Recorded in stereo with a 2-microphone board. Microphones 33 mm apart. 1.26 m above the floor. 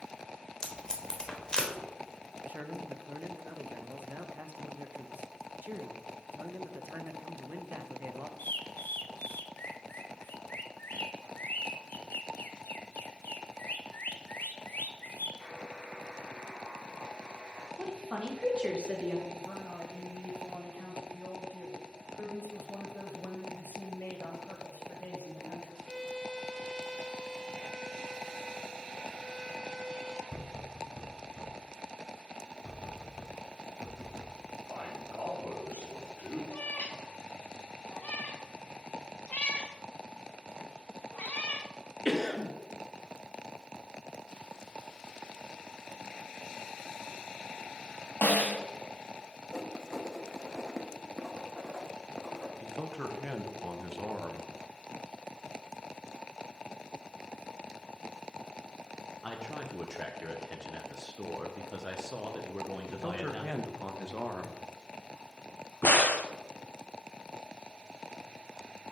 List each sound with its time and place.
0.6 s tape being pulled: 20° left (ahead or behind), 1.3 m
2.5 s a man speaking: 75° right (ahead or behind), 0.6 m
8.4 s a bird: 75° left (ahead or behind), 0.6 m
15.4 s a buzzer: 50° right (ahead or behind), 3 m
17.8 s a woman speaking: 30° right (ahead or behind), 1.2 m
19.4 s a man speaking: 80° left, 1.4 m
25.9 s a violin: 5° left (ahead or behind), 1.0 m
30.3 s tapping: 20° right (ahead or behind), 2.5 m
34.4 s a man speaking: 65° right (ahead or behind), 3 m
36.5 s a cat meowing: 55° left (ahead or behind), 1.0 m
42.0 s a cough: 10° right (ahead or behind), 1.0 m
48.2 s a snare drum: 70° left (ahead or behind), 1.3 m
49.5 s writing: 5° right (ahead or behind), 0.7 m
52.6 s a man speaking: 10° right (ahead or behind), 0.7 m
59.2 s a man speaking: 15° left (ahead or behind), 0.6 m
62.9 s a man speaking: 20° left (ahead or behind), 0.7 m
65.8 s a crack: 70° left (ahead or behind), 0.6 m